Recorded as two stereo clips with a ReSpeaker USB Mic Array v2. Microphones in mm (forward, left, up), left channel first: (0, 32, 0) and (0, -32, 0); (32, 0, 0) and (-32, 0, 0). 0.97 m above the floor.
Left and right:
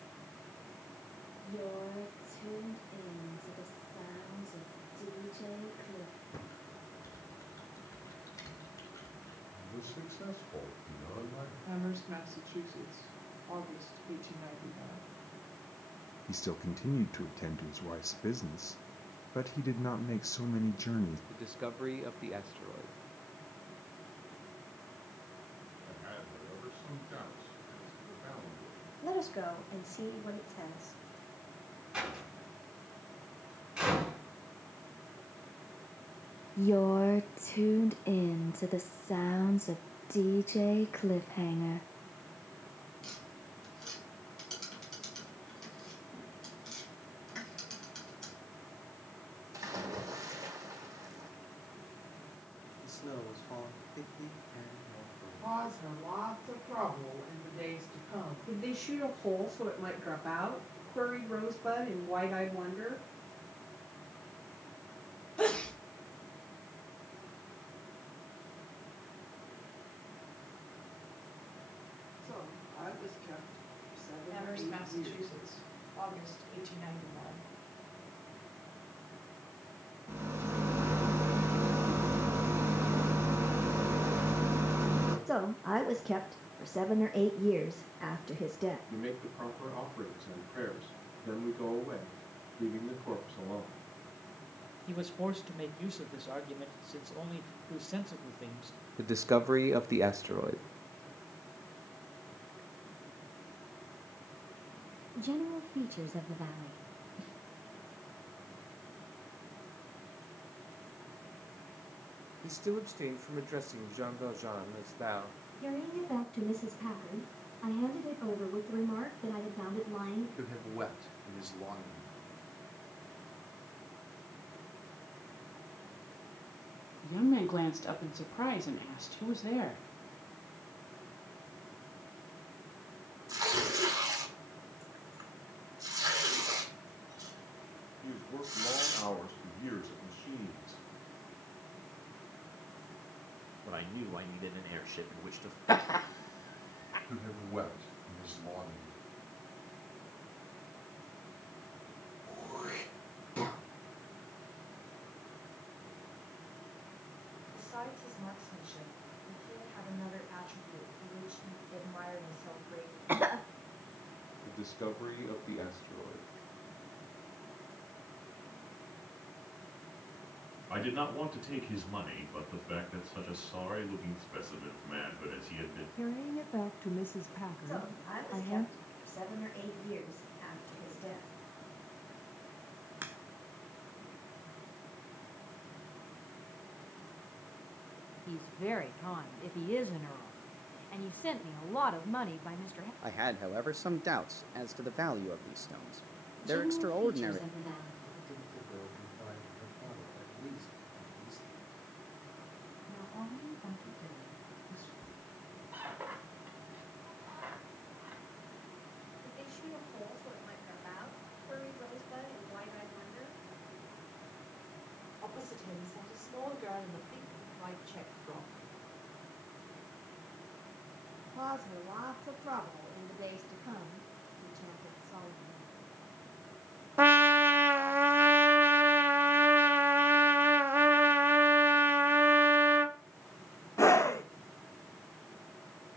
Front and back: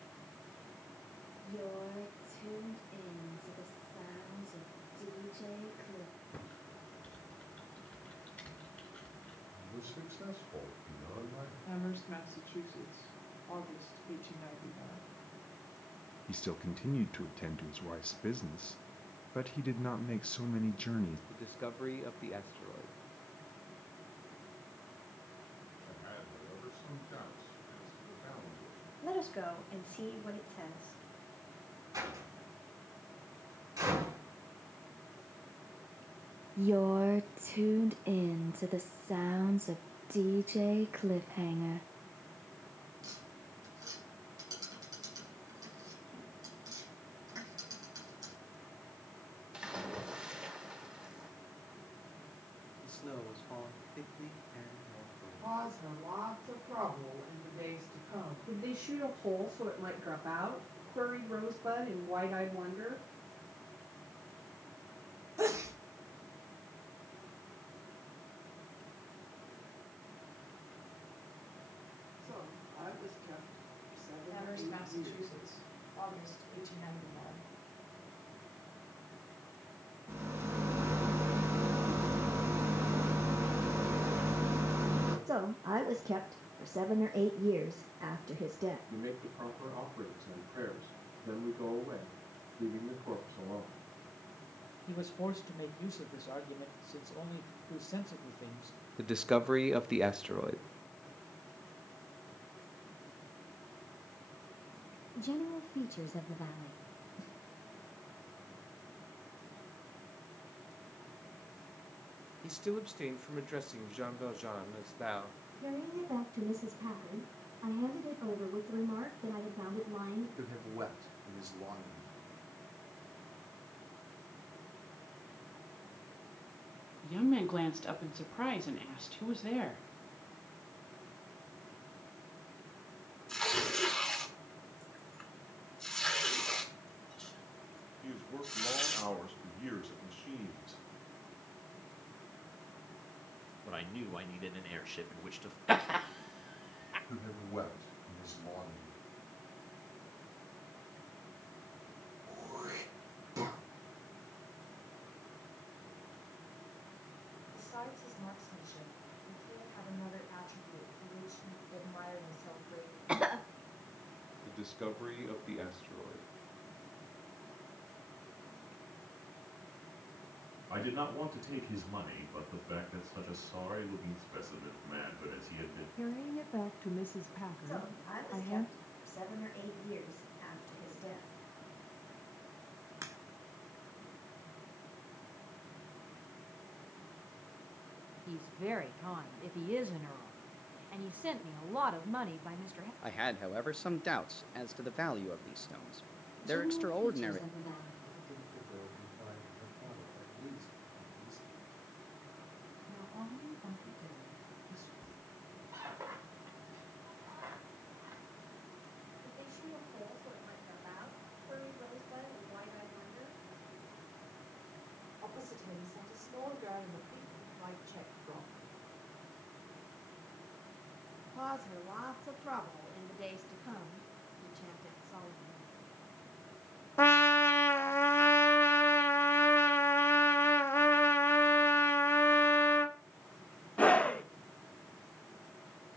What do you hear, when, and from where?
1.4 s a woman speaking: 50° left, 1.7 m
6.3 s typing on a keyboard: 65° left, 3.5 m
9.5 s a man speaking: 135° left, 4 m
11.7 s a woman speaking: 50° right, 2.5 m
16.3 s a man speaking: 70° left, 0.6 m
21.3 s a man speaking: 30° right, 0.7 m
25.8 s a man speaking: 30° right, 4 m
29.0 s a woman speaking: 65° left, 2 m
31.9 s a door slam: 165° right, 6.5 m
36.6 s a woman speaking: 130° left, 0.5 m
43.0 s tapping: 175° left, 6 m
49.5 s a splash: 110° right, 2 m
52.8 s a man speaking: 70° left, 1.9 m
55.4 s a woman speaking: 155° right, 4 m
58.5 s a woman speaking: straight behind, 2.5 m
65.4 s a sneeze: 160° left, 0.9 m
72.2 s a woman speaking: 165° left, 6.5 m
74.3 s a woman speaking: 15° left, 5.5 m
80.1 s a rattle: 140° right, 2.5 m
85.3 s a woman speaking: 175° right, 0.9 m
88.9 s a man speaking: 175° right, 6 m
94.9 s a man speaking: 5° right, 1.6 m
99.0 s a man speaking: 105° right, 0.8 m
105.2 s a woman speaking: 40° right, 0.8 m
107.2 s a snare drum: 15° right, 5 m
112.4 s a man speaking: 105° right, 1.3 m
115.6 s a woman speaking: 170° left, 8 m
120.4 s a man speaking: 165° right, 2.5 m
127.0 s a woman speaking: 75° left, 1.8 m
133.3 s tearing paper: 80° right, 2 m
138.0 s a man speaking: 95° left, 1.9 m
143.7 s a man speaking: 95° right, 1.3 m
145.7 s laughter: 95° left, 0.9 m
147.1 s a man speaking: 20° right, 4.5 m
152.3 s throat clearing: 155° left, 5 m
157.5 s a woman speaking: 15° right, 6 m
163.1 s a cough: 115° right, 0.6 m
164.4 s a man speaking: 100° left, 2 m
170.7 s a man speaking: 165° right, 7 m
176.0 s a woman speaking: 45° left, 0.8 m
177.7 s a woman speaking: 40° left, 5.5 m
183.0 s a crack: 145° right, 0.9 m
188.3 s a woman speaking: 135° left, 0.9 m
193.0 s a man speaking: 75° right, 0.5 m
196.4 s a woman speaking: 10° right, 3.5 m
198.0 s a man speaking: straight behind, 7 m
202.9 s a woman speaking: 150° left, 5.5 m
205.0 s a squeak: 145° right, 1.9 m
209.2 s a woman speaking: 175° left, 5.5 m
215.2 s a woman speaking: 170° right, 8.5 m
221.3 s a woman speaking: 95° right, 1.6 m
227.0 s a trumpet: 45° right, 0.6 m
233.8 s a scream: 65° left, 0.7 m